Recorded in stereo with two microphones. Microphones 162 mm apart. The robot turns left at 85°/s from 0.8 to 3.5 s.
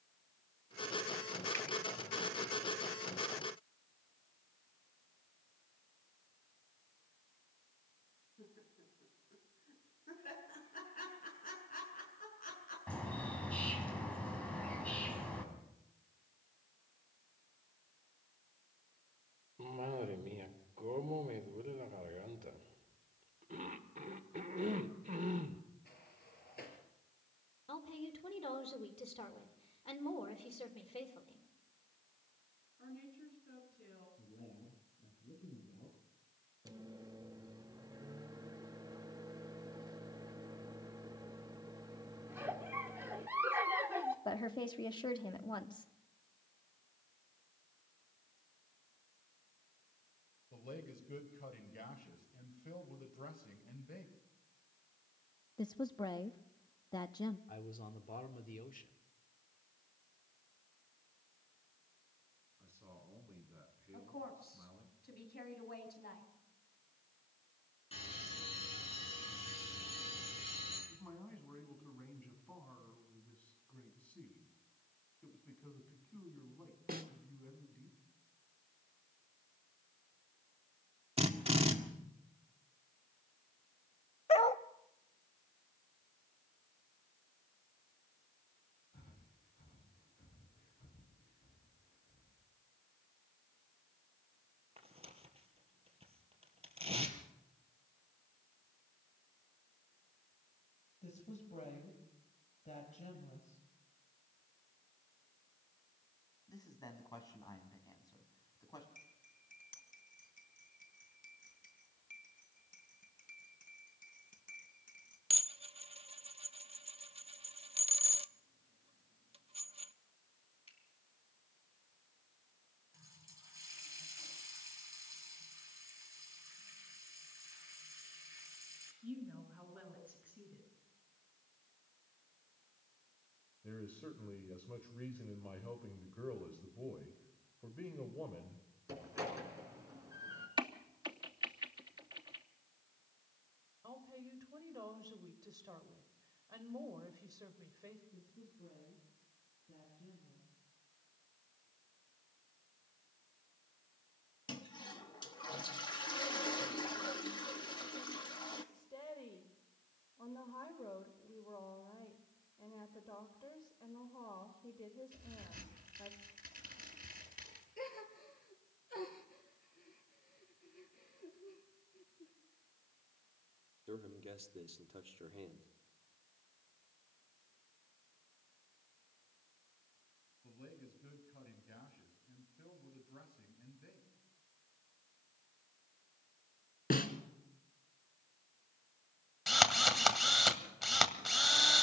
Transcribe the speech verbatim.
Madre mía, cómo me duele la garganta. I'll pay you twenty dollars a week to start with, and more if you serve me faithfully. Our nature's folk tale. Well, after looking about. But her face reassured him at once. The leg is good cut in gashes and filled with a dressing and baked. This was brave. That Jim. I was on the bottom of the ocean. I saw only that pale, a corpse, smiling, to be carried away tonight. If my eyes were able to range afar over this great sea, it was because a peculiar light could view every detail. This was brave, that generous. This is then the question I am to answer. The question... You know how well it succeeded. There is certainly as much reason in my helping the girl as the boy, for being a woman. I'll pay you twenty dollars a week to start with, and more if you serve me faithfully. This was brave, that generous. Steady. On the high road, we were all right. And at the doctor's and the hall, he did his errands. But Durham guessed this and touched her hand. The leg is good cut in gashes and filled with a dressing and baked.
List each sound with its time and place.
1.5 s a finger snap: 15° left (ahead or behind), 3 m; by 1.7 s 25° left (ahead or behind), 3 m
8.4 s laughter: 60° left (ahead or behind), 8 m
12.9 s a bird: 10° left (ahead or behind), 4.5 m
19.6 s a cough: 55° right (ahead or behind), 2 m
25.9 s a sliding door: 80° left, 5 m
27.7 s a woman speaking: 40° left (ahead or behind), 2.5 m
32.8 s a woman speaking: 80° left, 9 m
34.2 s a man speaking: 45° left (ahead or behind), 9 m
36.6 s a microwave: 25° right (ahead or behind), 0.6 m
42.3 s a giggle: 15° right (ahead or behind), 1.2 m
44.2 s a woman speaking: 30° left (ahead or behind), 1.2 m
50.5 s a man speaking: 70° left (ahead or behind), 3.5 m
55.6 s a woman speaking: 25° left (ahead or behind), 0.6 m
57.5 s a man speaking: 55° left (ahead or behind), 1.7 m
62.6 s a man speaking: 15° right (ahead or behind), 6.5 m
63.9 s a woman speaking: 80° left, 5.5 m
67.9 s a bell: 35° left (ahead or behind), 9.5 m
70.9 s a man speaking: 10° left (ahead or behind), 6.5 m
76.9 s a snare drum: 65° right (ahead or behind), 1.6 m
81.2 s a drill: 40° right (ahead or behind), 1.8 m
84.3 s a dog barking: 40° left (ahead or behind), 0.7 m
88.9 s breathing: 90° left, 9.5 m
94.8 s tearing paper: 40° right (ahead or behind), 2.5 m
101.0 s a woman speaking: 50° left (ahead or behind), 4 m
106.5 s a man speaking: 25° left (ahead or behind), 4 m
109.0 s cutlery clinking: 60° left (ahead or behind), 3 m
115.3 s dishes clattering: 40° right (ahead or behind), 0.5 m
120.7 s a finger snap: 35° left (ahead or behind), 3.5 m
122.9 s a running tap: 20° right (ahead or behind), 7.5 m
129.0 s a woman speaking: 5° right (ahead or behind), 9 m
133.6 s a man speaking: 10° left (ahead or behind), 2.5 m
138.9 s a door slam: 20° right (ahead or behind), 5.5 m
140.6 s a crack: 30° right (ahead or behind), 0.9 m
143.8 s a woman speaking: 25° right (ahead or behind), 3.5 m
148.1 s a woman speaking: 55° left (ahead or behind), 6 m
154.5 s a toilet flushing: 30° left (ahead or behind), 1.2 m
158.7 s a woman speaking: 30° left (ahead or behind), 2 m
165.1 s a crack: 60° right (ahead or behind), 6 m
167.8 s a gasp: 65° left (ahead or behind), 3 m
173.9 s a man speaking: 40° right (ahead or behind), 1.5 m
180.4 s a man speaking: 75° left (ahead or behind), 4.5 m
186.9 s a snare drum: 65° left (ahead or behind), 1.8 m
189.5 s a drill: centre (ahead or behind), 1.9 m